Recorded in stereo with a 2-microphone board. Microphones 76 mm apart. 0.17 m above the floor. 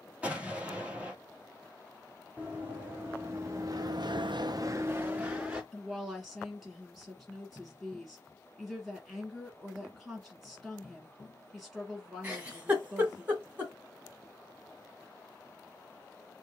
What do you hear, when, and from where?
0.2 s an explosion: 15° right (ahead or behind), 1.6 m
2.4 s running footsteps: 20° right (ahead or behind), 2.0 m; by 5.6 s 15° right (ahead or behind), 1.4 m
5.7 s a woman speaking: 5° right (ahead or behind), 3.5 m
12.2 s a giggle: 20° right (ahead or behind), 1.8 m